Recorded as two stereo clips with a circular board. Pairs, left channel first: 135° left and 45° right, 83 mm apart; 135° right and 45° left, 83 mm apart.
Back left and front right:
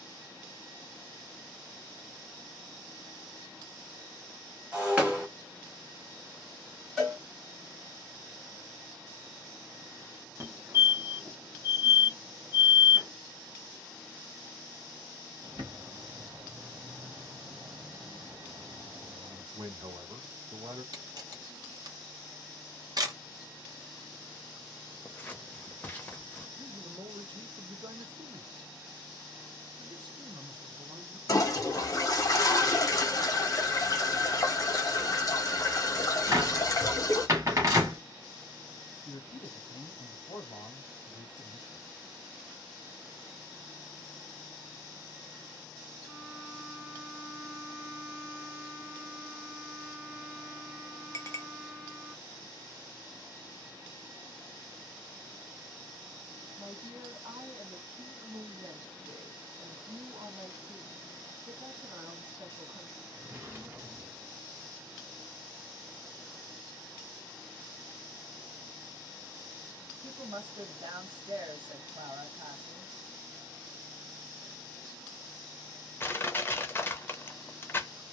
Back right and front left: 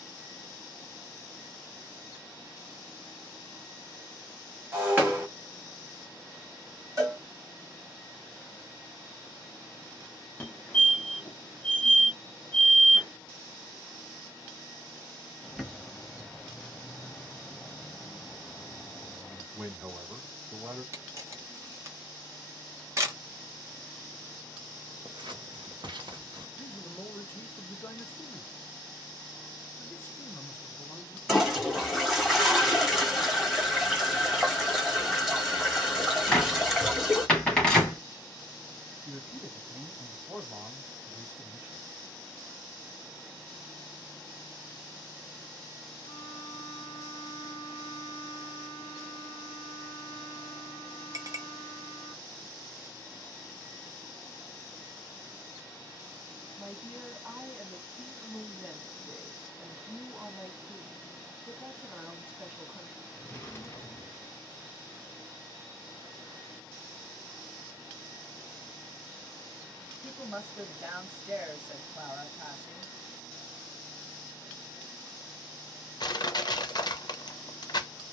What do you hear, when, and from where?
4.7 s breaking glass: 5° left, 1.2 m
7.0 s a cowbell: 55° left, 1.4 m
10.4 s a fire alarm: 75° right, 0.7 m
15.4 s a bird: 50° right, 1.0 m
19.5 s a man speaking: 25° right, 0.9 m
20.9 s a camera shutter: 10° right, 0.9 m
25.1 s scissors: 65° left, 0.7 m
26.6 s a man speaking: 70° right, 0.8 m
31.3 s a toilet flushing: 130° left, 1.1 m
36.3 s a cupboard door: 60° right, 1.4 m
39.0 s a man speaking: 110° left, 0.8 m
46.0 s a violin: 30° left, 1.5 m
51.1 s a clink: 85° left, 0.8 m
56.6 s a woman speaking: 30° right, 1.5 m
63.1 s a drawer: 95° right, 0.9 m
70.0 s a woman speaking: 25° right, 1.4 m
76.0 s crushing: 165° right, 0.6 m